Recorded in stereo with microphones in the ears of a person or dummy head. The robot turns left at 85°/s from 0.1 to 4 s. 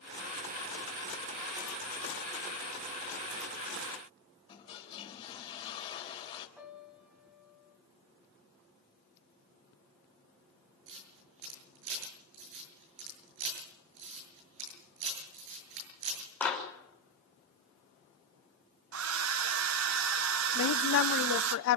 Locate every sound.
4.5 s a toilet flushing: 35° left (ahead or behind), 3.5 m
6.6 s a piano: 5° right (ahead or behind), 2.5 m
10.9 s a camera shutter: 70° right (ahead or behind), 7.5 m
16.4 s a clap: 5° left (ahead or behind), 6.5 m
18.9 s a hair dryer: 75° right (ahead or behind), 1.3 m
20.6 s a woman speaking: 70° left (ahead or behind), 0.7 m